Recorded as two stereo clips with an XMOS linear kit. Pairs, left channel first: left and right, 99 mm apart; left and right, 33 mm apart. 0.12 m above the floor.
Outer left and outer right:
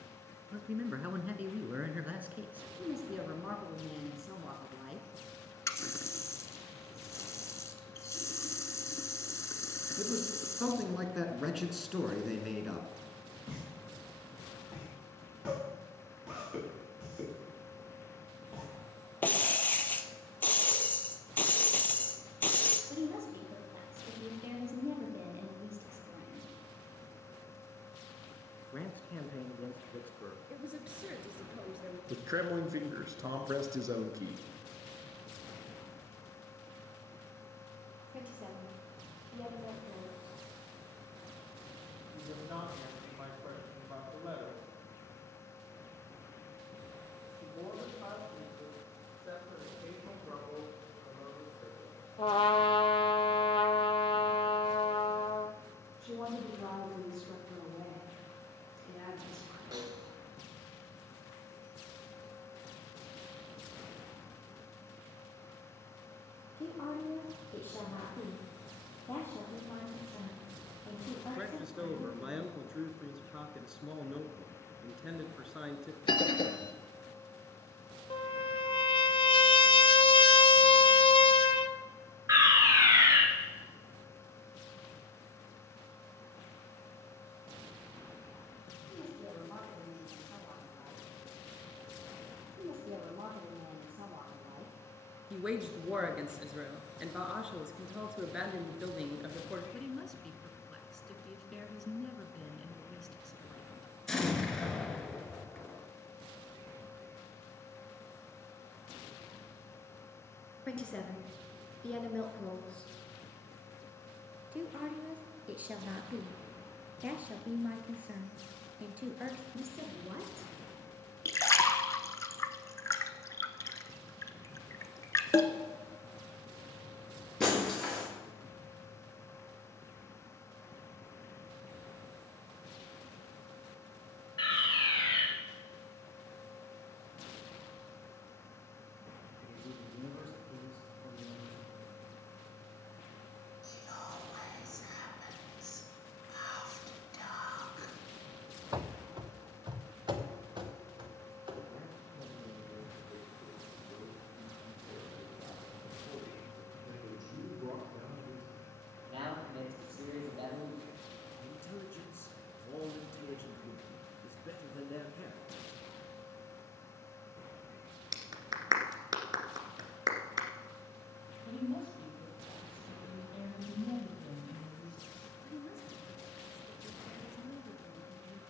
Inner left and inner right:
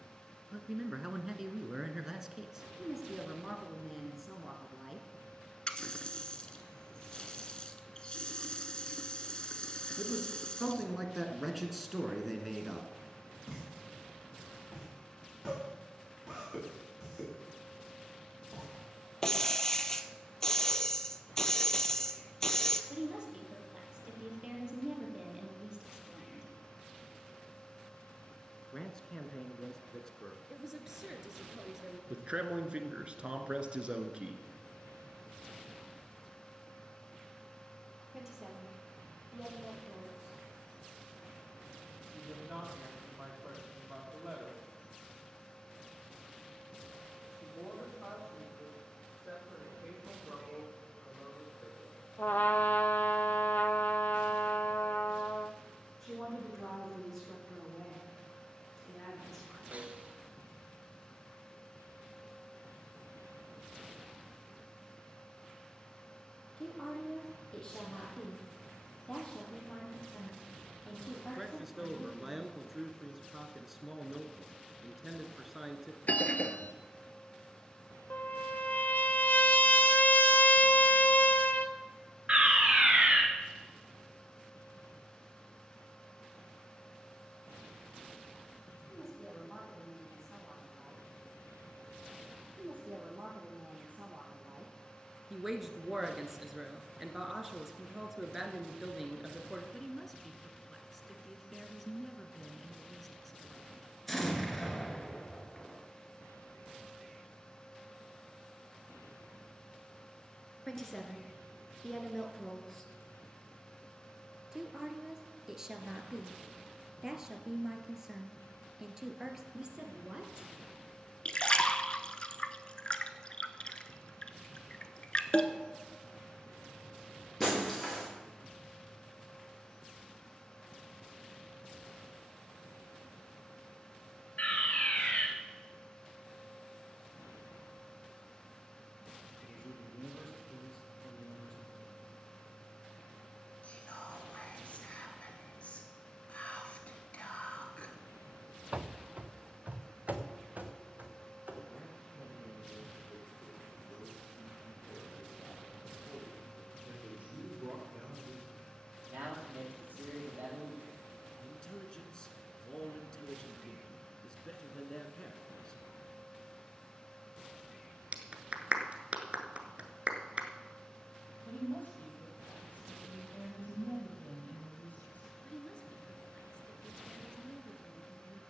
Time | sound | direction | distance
0.5 | a man speaking | 20° right (ahead or behind) | 1.2 m
2.8 | a woman speaking | 5° right (ahead or behind) | 1.4 m
5.7 | a running tap | 30° left (ahead or behind) | 0.9 m
10.0 | a man speaking | centre (ahead or behind) | 1.8 m
13.5 | a pop | 10° right (ahead or behind) | 8 m
19.2 | breaking glass | 20° left (ahead or behind) | 1.1 m
22.9 | a woman speaking | 25° right (ahead or behind) | 3 m
28.7 | a man speaking | 20° left (ahead or behind) | 1.2 m
30.5 | a woman speaking | 15° right (ahead or behind) | 1.7 m
32.1 | a man speaking | 35° right (ahead or behind) | 1.5 m
38.1 | a woman speaking | 15° right (ahead or behind) | 4 m
42.1 | a woman speaking | 20° right (ahead or behind) | 6 m
47.2 | a woman speaking | 5° left (ahead or behind) | 7 m
52.2 | a trumpet | 60° left (ahead or behind) | 0.8 m
56.0 | a woman speaking | 5° left (ahead or behind) | 7.5 m
59.7 | a snare drum | 45° right (ahead or behind) | 1.1 m
66.6 | a woman speaking | 20° left (ahead or behind) | 3.5 m
71.4 | a man speaking | 5° right (ahead or behind) | 1.1 m
76.1 | a bell | 55° left (ahead or behind) | 1.0 m
78.1 | a trumpet | 65° left (ahead or behind) | 0.9 m
82.3 | a fire alarm | 35° right (ahead or behind) | 2.5 m
88.9 | a woman speaking | 10° left (ahead or behind) | 7 m
92.6 | a woman speaking | 50° right (ahead or behind) | 4 m
95.3 | a woman speaking | 10° right (ahead or behind) | 1.5 m
99.7 | a woman speaking | 5° left (ahead or behind) | 1.2 m
104.1 | an explosion | 5° left (ahead or behind) | 1.9 m
110.7 | a woman speaking | 10° left (ahead or behind) | 1.9 m
114.5 | a woman speaking | 15° right (ahead or behind) | 1.9 m
119.5 | a woman speaking | 30° right (ahead or behind) | 1.9 m
121.2 | a splash | 30° left (ahead or behind) | 0.9 m
127.4 | breaking glass | 5° left (ahead or behind) | 7.5 m
134.4 | a fire alarm | 45° left (ahead or behind) | 3.5 m
139.4 | a man speaking | 15° left (ahead or behind) | 4 m
143.6 | whispering | 40° left (ahead or behind) | 2.5 m
148.7 | running footsteps | 40° right (ahead or behind) | 0.6 m
151.7 | a man speaking | 10° left (ahead or behind) | 4.5 m
156.8 | a man speaking | 45° right (ahead or behind) | 5.5 m
159.1 | a man speaking | 60° right (ahead or behind) | 4 m
161.4 | a man speaking | 25° left (ahead or behind) | 1.6 m
168.1 | a clap | 40° right (ahead or behind) | 1.4 m
171.4 | a woman speaking | 50° left (ahead or behind) | 3.5 m
175.4 | a woman speaking | 25° left (ahead or behind) | 1.8 m